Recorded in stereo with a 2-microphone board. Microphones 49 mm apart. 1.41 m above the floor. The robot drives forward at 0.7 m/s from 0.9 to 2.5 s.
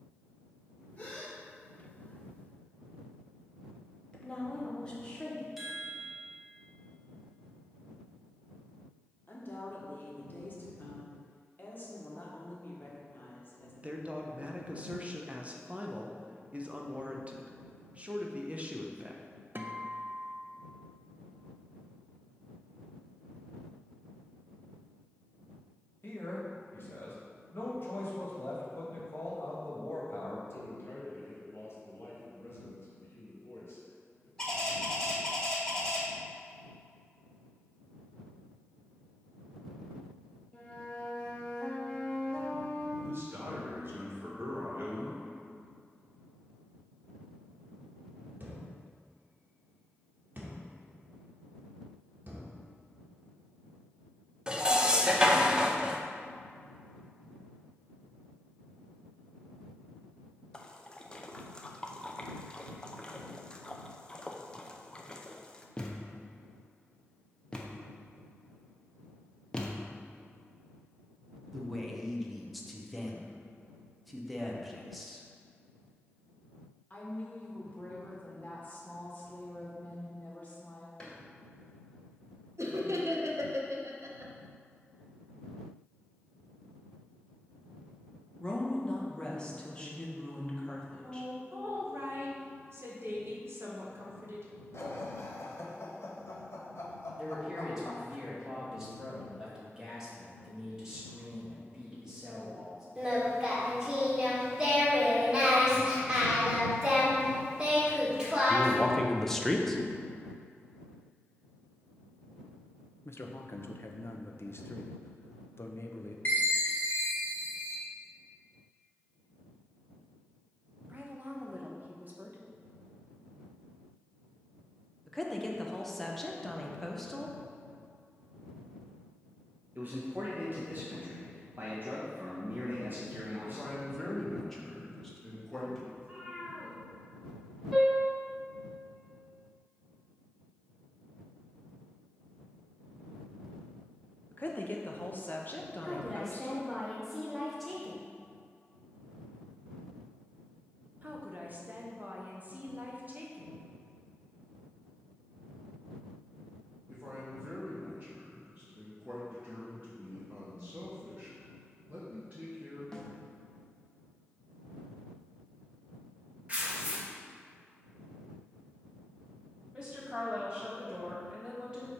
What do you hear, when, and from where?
1.0 s a gasp: 30° left (ahead or behind), 2 m; by 1.4 s 35° left (ahead or behind), 1.8 m
4.1 s a woman speaking: 20° left (ahead or behind), 1.0 m
5.6 s a chime: 5° right (ahead or behind), 1.2 m
9.3 s a woman speaking: 40° left (ahead or behind), 1.4 m
13.8 s a man speaking: 30° right (ahead or behind), 0.7 m
19.6 s a guitar: 45° right (ahead or behind), 0.5 m
26.0 s a man speaking: 55° left (ahead or behind), 1.7 m
30.5 s a man speaking: 55° left (ahead or behind), 1.7 m
34.4 s a bird: 15° left (ahead or behind), 1.7 m
40.5 s a flute: 25° left (ahead or behind), 1.1 m
43.0 s a man speaking: 55° right (ahead or behind), 1.5 m
48.4 s a thud: 40° right (ahead or behind), 1.3 m
54.5 s dishes clattering: 15° right (ahead or behind), 0.5 m
60.5 s a splash: 20° left (ahead or behind), 0.6 m
65.8 s a thud: 20° left (ahead or behind), 0.7 m
71.5 s a man speaking: centre (ahead or behind), 1.0 m
76.9 s a woman speaking: 35° left (ahead or behind), 1.9 m
81.0 s a drawer: 20° left (ahead or behind), 2.5 m
82.6 s laughter: 85° right, 1.1 m
88.4 s a woman speaking: 20° left (ahead or behind), 1.3 m
91.0 s a woman speaking: 55° right (ahead or behind), 1.5 m
94.7 s laughter: 70° left (ahead or behind), 1.4 m
97.2 s a man speaking: 10° right (ahead or behind), 2.5 m
103.0 s singing: 20° right (ahead or behind), 1.9 m
108.5 s a man speaking: 10° left (ahead or behind), 0.7 m
113.0 s a man speaking: 60° left (ahead or behind), 0.6 m
116.2 s a chime: 40° left (ahead or behind), 1.8 m
120.9 s a woman speaking: 40° right (ahead or behind), 1.1 m
125.1 s a woman speaking: 5° left (ahead or behind), 0.9 m
129.8 s a man speaking: 45° right (ahead or behind), 1.1 m
133.4 s a man speaking: 5° left (ahead or behind), 1.5 m
135.9 s a cat meowing: 25° right (ahead or behind), 2.5 m
137.7 s a piano: centre (ahead or behind), 2.5 m
144.3 s a woman speaking: 40° left (ahead or behind), 0.8 m
145.8 s a woman speaking: centre (ahead or behind), 0.7 m
151.0 s a woman speaking: 35° right (ahead or behind), 0.9 m
156.9 s a man speaking: 35° right (ahead or behind), 1.1 m
162.9 s a snare drum: 15° left (ahead or behind), 0.7 m
166.5 s tearing paper: 30° right (ahead or behind), 1.5 m
169.7 s a woman speaking: 20° right (ahead or behind), 1.6 m